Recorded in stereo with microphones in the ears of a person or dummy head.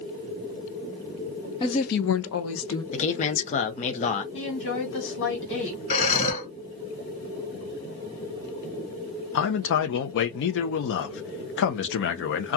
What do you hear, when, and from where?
1.6 s a woman speaking: 30° left (ahead or behind), 0.7 m; by 2.8 s 60° left (ahead or behind), 1.1 m
2.9 s a man speaking: 35° left (ahead or behind), 0.6 m
4.3 s a woman speaking: 60° left (ahead or behind), 1.6 m
5.9 s breathing: 40° left (ahead or behind), 1.6 m
9.3 s a man speaking: 60° left (ahead or behind), 0.6 m